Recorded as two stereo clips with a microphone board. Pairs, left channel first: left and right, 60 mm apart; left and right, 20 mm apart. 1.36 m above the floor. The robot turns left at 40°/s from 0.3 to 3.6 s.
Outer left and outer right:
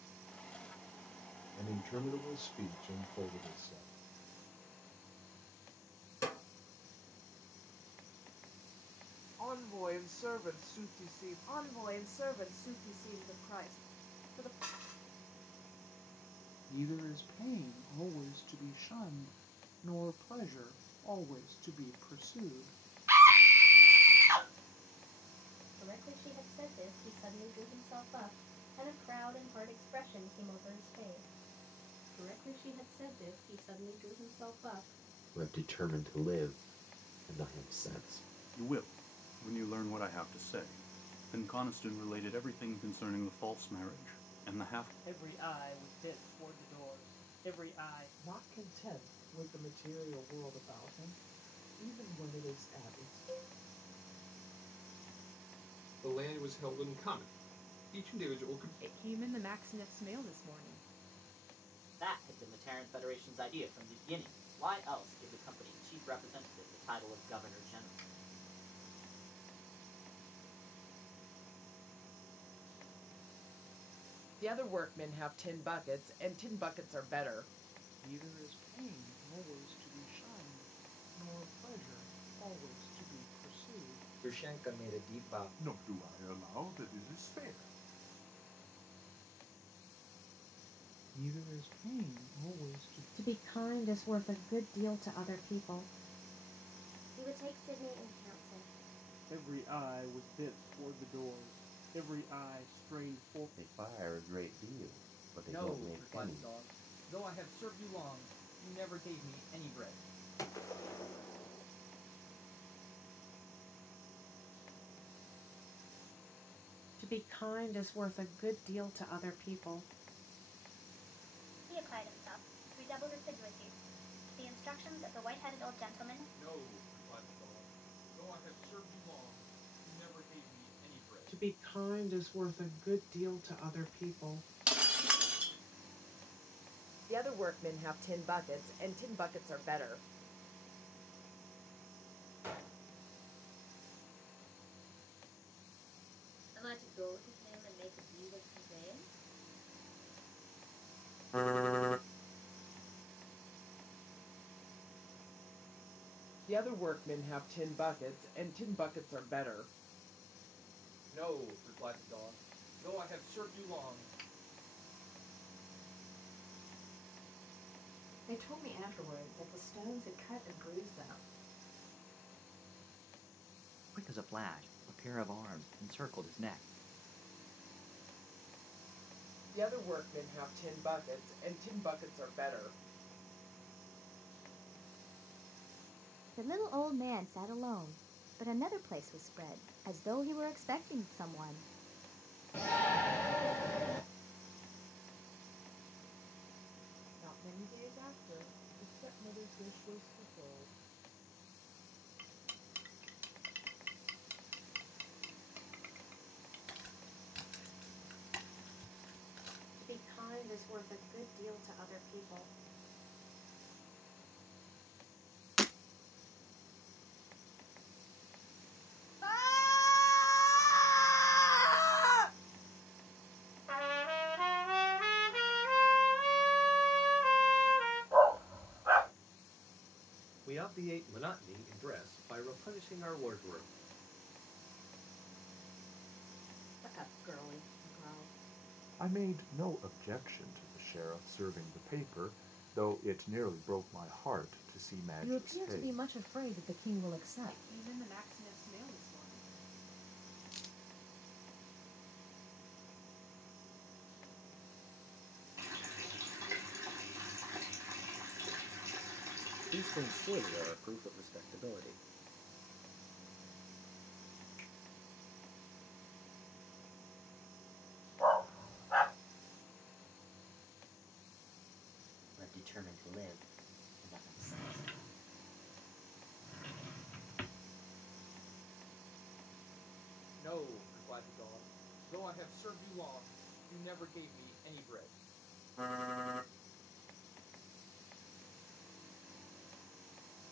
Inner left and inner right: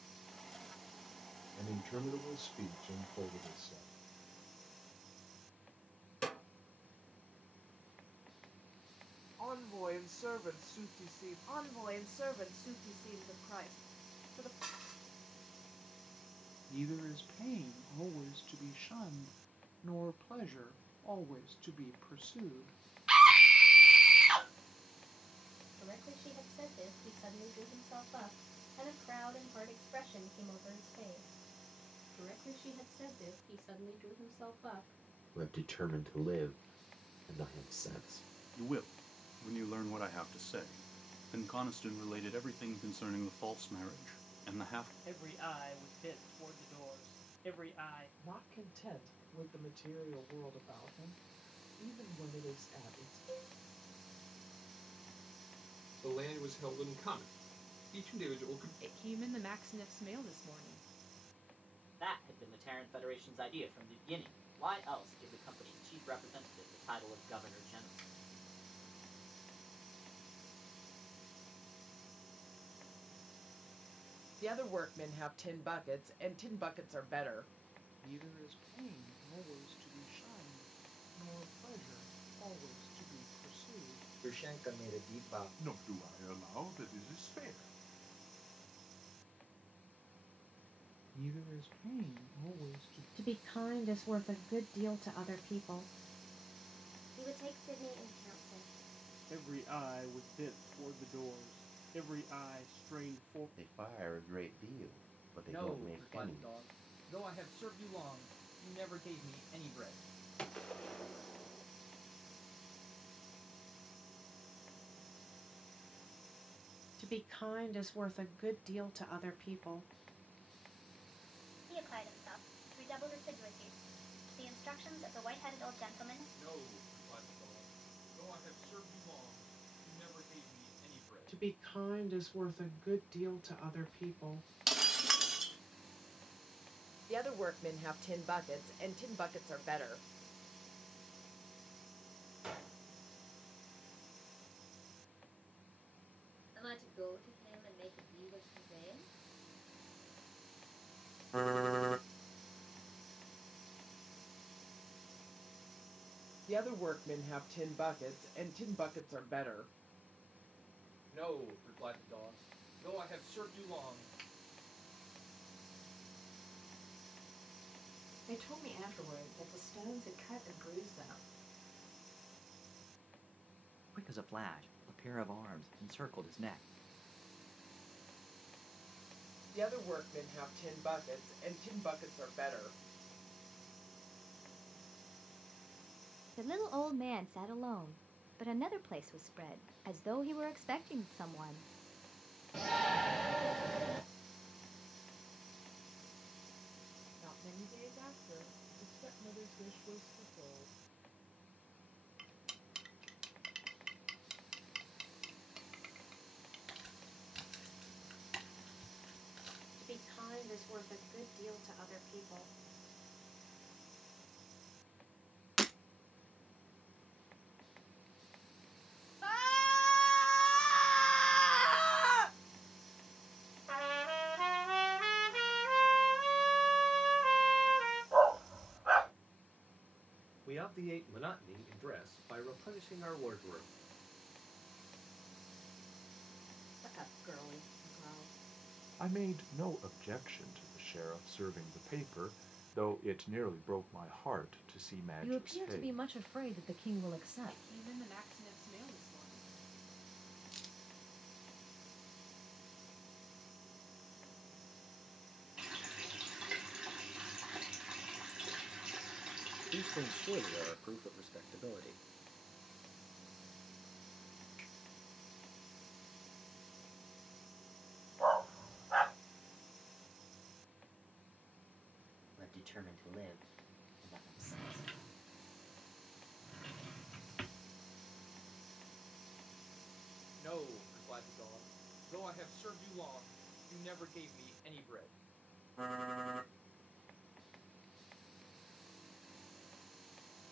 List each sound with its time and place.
1.6 s a man speaking: 45° left, 1.9 m; by 3.9 s 35° right, 1.9 m
6.2 s a snare drum: 55° left (ahead or behind), 2.5 m
9.4 s a woman speaking: 10° left (ahead or behind), 1.6 m
11.5 s a woman speaking: 60° left (ahead or behind), 1.2 m
14.6 s dishes clattering: 25° right (ahead or behind), 1.5 m
16.7 s a woman speaking: 70° left (ahead or behind), 1.0 m
23.1 s a scream: 50° right (ahead or behind), 1.0 m
25.8 s a woman speaking: 60° right (ahead or behind), 1.5 m
32.1 s a woman speaking: 30° right (ahead or behind), 1.7 m
35.4 s a man speaking: 35° left (ahead or behind), 3 m
38.6 s a man speaking: 35° left (ahead or behind), 0.7 m
45.0 s a man speaking: 80° left, 1.4 m
48.2 s a woman speaking: 50° left (ahead or behind), 1.8 m
53.3 s a cowbell: 5° left (ahead or behind), 1.0 m
56.0 s a man speaking: 5° right (ahead or behind), 1.8 m
58.8 s a woman speaking: 40° right (ahead or behind), 0.5 m
62.0 s a man speaking: 10° right (ahead or behind), 3 m
68.0 s a finger snap: 35° right (ahead or behind), 3 m
74.4 s a woman speaking: 10° right (ahead or behind), 0.8 m
78.0 s a woman speaking: 20° right (ahead or behind), 1.0 m
84.2 s a man speaking: centre (ahead or behind), 1.7 m
85.6 s a man speaking: 55° right (ahead or behind), 1.0 m
91.1 s a woman speaking: 20° left (ahead or behind), 0.7 m
93.2 s a woman speaking: 70° left (ahead or behind), 0.6 m
97.2 s a woman speaking: 35° right (ahead or behind), 0.8 m
99.3 s a man speaking: 85° right, 0.7 m
103.6 s a man speaking: 80° right, 1.0 m
105.5 s a man speaking: 35° left (ahead or behind), 0.9 m
110.4 s a gunshot: 70° left (ahead or behind), 0.6 m
117.0 s a woman speaking: 35° left (ahead or behind), 1.0 m
121.7 s a woman speaking: 15° right (ahead or behind), 3 m
126.3 s a man speaking: 40° left (ahead or behind), 2.5 m
131.3 s a woman speaking: 25° right (ahead or behind), 3 m
134.7 s breaking glass: 20° right (ahead or behind), 0.7 m
137.1 s a woman speaking: 45° right (ahead or behind), 0.8 m
142.4 s a gunshot: 35° right (ahead or behind), 2 m
146.6 s a woman speaking: 10° left (ahead or behind), 2.5 m
151.3 s typing on a keyboard: 20° left (ahead or behind), 0.5 m
156.5 s a woman speaking: 10° left (ahead or behind), 0.8 m
161.1 s a man speaking: 40° right (ahead or behind), 2.5 m
164.2 s a finger snap: 5° right (ahead or behind), 2 m
168.3 s a woman speaking: 45° right (ahead or behind), 3 m
173.9 s a man speaking: 15° right (ahead or behind), 0.6 m
179.5 s a woman speaking: 60° right (ahead or behind), 1.4 m
186.4 s a woman speaking: 60° right (ahead or behind), 0.5 m
192.5 s a shout: 30° left (ahead or behind), 0.7 m
197.2 s a woman speaking: 75° right (ahead or behind), 1.0 m
202.2 s cutlery clinking: 35° right (ahead or behind), 0.5 m
206.7 s crumpling: 20° right (ahead or behind), 3 m
209.8 s a woman speaking: 45° right (ahead or behind), 1.3 m
215.6 s breaking glass: 10° left (ahead or behind), 0.5 m
219.2 s a shout: 60° left (ahead or behind), 0.9 m
223.7 s a trumpet: centre (ahead or behind), 2.0 m
228.1 s a dog barking: 35° right (ahead or behind), 3 m
230.4 s a man speaking: centre (ahead or behind), 1.5 m
236.8 s a woman speaking: 15° left (ahead or behind), 1.7 m
239.0 s a man speaking: 55° right (ahead or behind), 0.7 m
245.2 s a woman speaking: 70° right (ahead or behind), 0.9 m
247.5 s a woman speaking: 40° right (ahead or behind), 2.5 m
250.5 s a crack: 5° left (ahead or behind), 0.9 m
255.6 s a running tap: 55° right (ahead or behind), 1.9 m
259.7 s a man speaking: 65° right (ahead or behind), 0.6 m
264.6 s a finger snap: 50° left (ahead or behind), 1.9 m
268.2 s a dog barking: 25° left (ahead or behind), 2.5 m
272.4 s a man speaking: 20° right (ahead or behind), 2 m
274.4 s a drawer: 25° left (ahead or behind), 1.6 m
280.4 s a man speaking: 85° left, 1.1 m
285.8 s typing on a keyboard: 5° left (ahead or behind), 2.0 m